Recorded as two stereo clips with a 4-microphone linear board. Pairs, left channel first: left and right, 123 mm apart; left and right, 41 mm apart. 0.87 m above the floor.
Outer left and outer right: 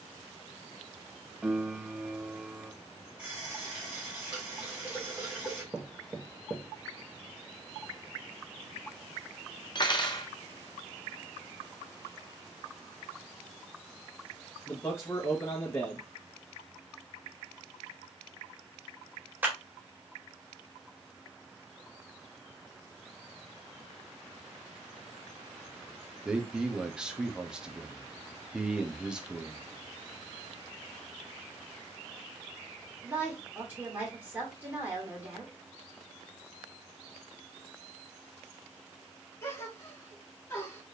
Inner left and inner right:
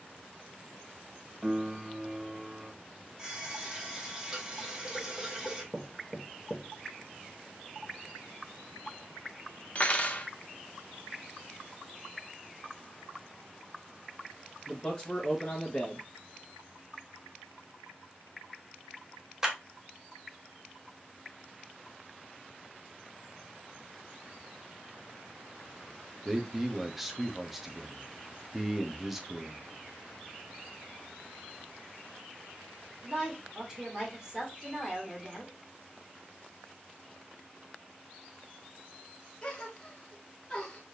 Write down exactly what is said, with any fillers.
The books were open on the bed. They'd be like sweethearts together, he and his girl. Life ought to be a life of self-denial, no doubt.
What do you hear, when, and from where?
1.4 s a piano: 5° right (ahead or behind), 0.6 m
3.2 s a running tap: 10° right (ahead or behind), 2.5 m
5.7 s knocking: 5° right (ahead or behind), 0.8 m
9.8 s cutlery clinking: 35° left (ahead or behind), 0.7 m
14.7 s a man speaking: 25° left (ahead or behind), 1.0 m
19.4 s a clap: 15° right (ahead or behind), 1.2 m
26.2 s a man speaking: 5° right (ahead or behind), 0.8 m
33.0 s a woman speaking: 15° right (ahead or behind), 2.5 m
39.4 s a gasp: 20° left (ahead or behind), 1.6 m